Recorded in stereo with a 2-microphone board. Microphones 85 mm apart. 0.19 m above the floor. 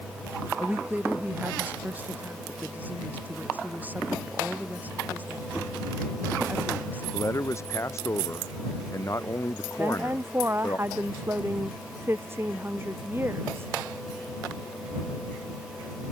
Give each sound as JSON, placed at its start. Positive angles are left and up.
{"t": 0.6, "sound": "a woman speaking", "side_deg": -20}
{"t": 7.1, "sound": "a man speaking", "side_deg": 35}
{"t": 9.8, "sound": "a woman speaking", "side_deg": -30}